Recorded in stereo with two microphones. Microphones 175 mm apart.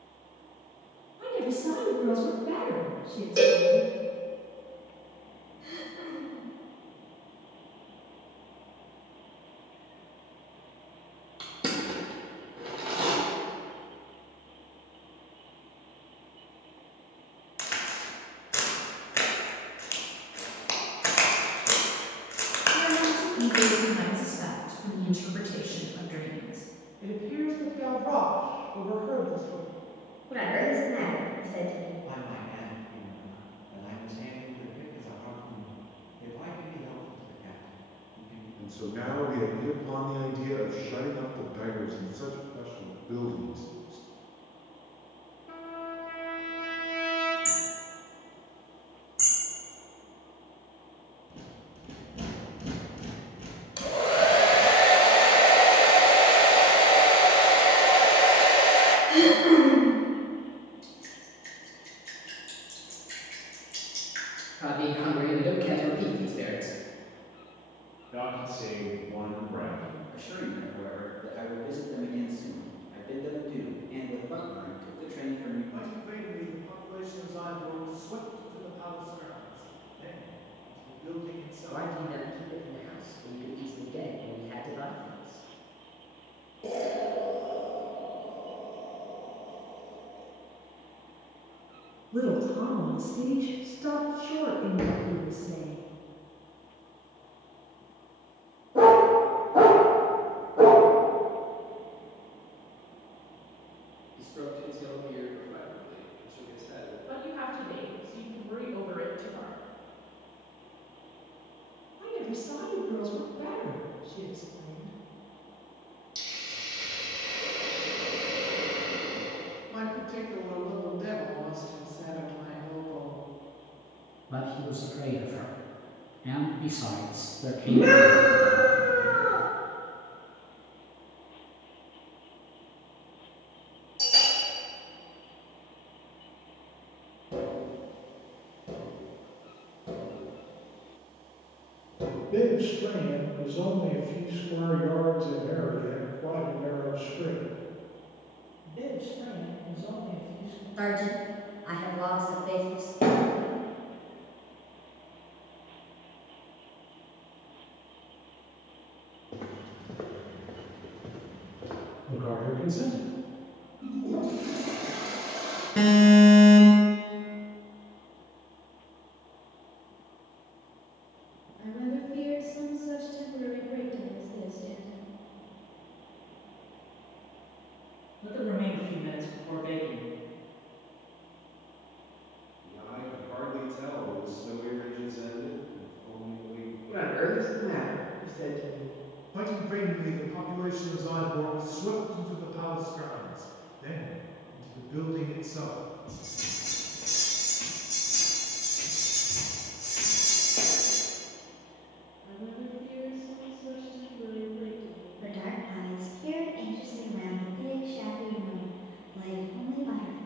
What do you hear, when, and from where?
1.2 s a woman speaking: 35° right (ahead or behind), 2.0 m; by 3.9 s 20° right (ahead or behind), 3 m
3.4 s a cowbell: 25° right (ahead or behind), 0.9 m
5.6 s throat clearing: 60° left (ahead or behind), 1.6 m
11.4 s crushing: 30° right (ahead or behind), 1.1 m
17.6 s a crack: 15° left (ahead or behind), 0.8 m
22.7 s a woman speaking: 10° left (ahead or behind), 1.2 m
27.0 s a woman speaking: 15° right (ahead or behind), 1.6 m
30.3 s a woman speaking: 10° right (ahead or behind), 1.5 m
32.0 s a man speaking: 45° left (ahead or behind), 1.7 m
38.6 s a man speaking: centre (ahead or behind), 1.1 m
45.5 s a trumpet: 55° left (ahead or behind), 0.6 m
47.5 s hammering: 20° right (ahead or behind), 1.9 m
51.3 s a rattle: 40° right (ahead or behind), 1.2 m
53.8 s a hair dryer: 30° left (ahead or behind), 0.7 m
59.1 s throat clearing: 20° right (ahead or behind), 1.5 m
60.8 s dripping: 60° left (ahead or behind), 1.8 m
64.6 s a man speaking: 5° left (ahead or behind), 1.8 m
68.1 s a man speaking: 15° right (ahead or behind), 1.3 m
70.1 s a man speaking: 5° left (ahead or behind), 2.0 m
75.7 s a man speaking: 40° right (ahead or behind), 1.6 m
81.7 s a man speaking: 5° left (ahead or behind), 1.1 m
86.6 s an explosion: 35° left (ahead or behind), 0.6 m
92.1 s a woman speaking: 20° right (ahead or behind), 1.5 m
94.8 s a thud: 35° left (ahead or behind), 1.3 m
98.8 s a dog barking: 30° right (ahead or behind), 2.0 m
104.2 s a man speaking: 25° right (ahead or behind), 1.5 m
107.1 s a woman speaking: 20° right (ahead or behind), 1.4 m
112.0 s a woman speaking: 30° left (ahead or behind), 1.3 m
116.2 s a hiss: 25° right (ahead or behind), 0.7 m
119.7 s a woman speaking: centre (ahead or behind), 1.6 m
124.3 s a man speaking: 10° left (ahead or behind), 1.1 m
127.7 s a scream: 45° right (ahead or behind), 1.6 m
134.0 s a bell: 70° left (ahead or behind), 1.7 m
137.3 s tapping: 30° right (ahead or behind), 1.1 m
142.2 s a man speaking: 45° left (ahead or behind), 1.9 m
148.7 s a man speaking: 45° right (ahead or behind), 1.7 m
150.8 s a woman speaking: 10° right (ahead or behind), 1.1 m
153.0 s a thud: 55° left (ahead or behind), 1.2 m
159.3 s footsteps: 45° left (ahead or behind), 0.9 m; by 161.8 s 15° right (ahead or behind), 1.5 m
162.1 s a man speaking: 25° left (ahead or behind), 1.2 m
163.8 s a toilet flushing: 25° right (ahead or behind), 2.0 m
165.8 s an alarm: 5° left (ahead or behind), 0.8 m
171.6 s a woman speaking: 40° left (ahead or behind), 1.5 m
178.2 s a man speaking: 45° left (ahead or behind), 1.7 m
182.6 s a man speaking: 40° right (ahead or behind), 2.0 m
186.9 s a woman speaking: 30° left (ahead or behind), 1.7 m
189.3 s a man speaking: 20° right (ahead or behind), 1.4 m
196.1 s a bell: 45° left (ahead or behind), 1.3 m
202.2 s a woman speaking: 35° left (ahead or behind), 1.5 m
205.2 s a woman speaking: 30° right (ahead or behind), 1.2 m